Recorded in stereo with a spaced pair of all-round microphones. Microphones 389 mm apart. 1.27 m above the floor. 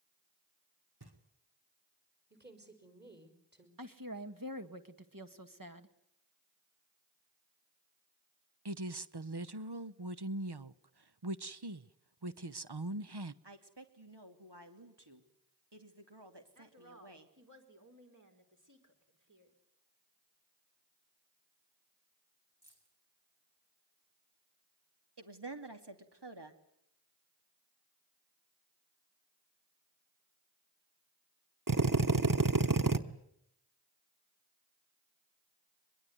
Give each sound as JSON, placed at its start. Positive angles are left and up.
{"t": 1.0, "sound": "knocking", "side_deg": -65, "distance_m": 3.0}
{"t": 2.3, "sound": "a woman speaking", "side_deg": -25, "distance_m": 5.0}
{"t": 3.8, "sound": "a woman speaking", "side_deg": -50, "distance_m": 1.8}
{"t": 8.7, "sound": "a woman speaking", "side_deg": -70, "distance_m": 1.0}
{"t": 13.4, "sound": "a woman speaking", "side_deg": -80, "distance_m": 3.0}
{"t": 16.6, "sound": "a woman speaking", "side_deg": -45, "distance_m": 4.5}
{"t": 22.6, "sound": "keys jangling", "side_deg": -75, "distance_m": 6.0}
{"t": 25.2, "sound": "a woman speaking", "side_deg": -75, "distance_m": 2.5}
{"t": 31.7, "sound": "a drill", "side_deg": -50, "distance_m": 1.2}